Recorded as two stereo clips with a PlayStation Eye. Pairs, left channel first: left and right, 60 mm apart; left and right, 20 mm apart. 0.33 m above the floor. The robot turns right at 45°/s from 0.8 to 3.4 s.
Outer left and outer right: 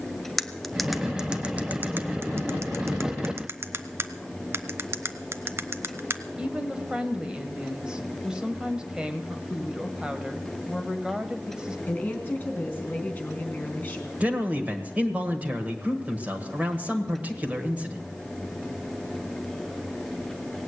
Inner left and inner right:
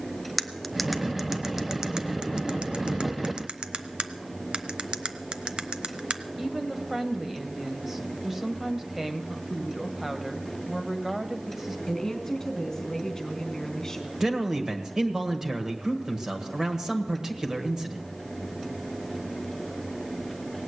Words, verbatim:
Even the friendly Indians, who sometimes came for food or powder, were regarded with suspicion. In answer to this, Lady Julia merely shrugged. General events involuntarily group themselves around some particular incident.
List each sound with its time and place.
0.4 s cutlery clinking: 5° left (ahead or behind), 0.9 m; by 6.2 s 50° right (ahead or behind), 0.9 m
6.4 s a woman speaking: 15° right (ahead or behind), 1.5 m
11.9 s a woman speaking: 25° left (ahead or behind), 3.5 m
14.2 s a man speaking: 25° right (ahead or behind), 1.5 m